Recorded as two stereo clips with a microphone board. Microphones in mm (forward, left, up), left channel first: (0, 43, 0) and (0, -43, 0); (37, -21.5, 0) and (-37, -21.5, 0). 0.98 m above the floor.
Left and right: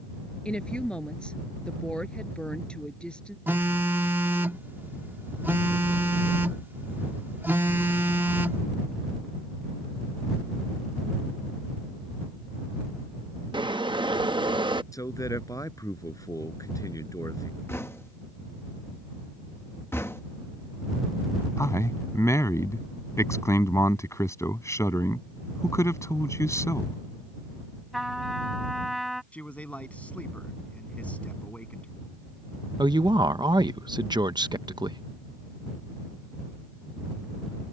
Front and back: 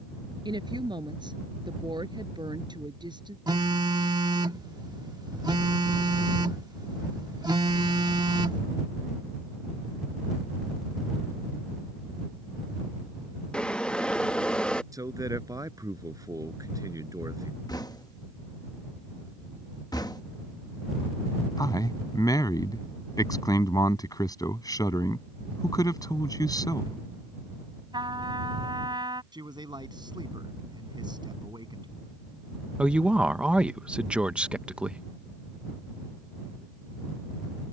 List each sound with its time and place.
0.5 s a woman speaking: 170° left
3.5 s a phone buzzing: 155° right
13.5 s boiling: 80° right
14.9 s a man speaking: 140° left
17.7 s knocking: 30° left
21.6 s a man speaking: 35° left
27.9 s a trumpet: straight behind
29.3 s a man speaking: 165° left
32.8 s a woman speaking: 105° right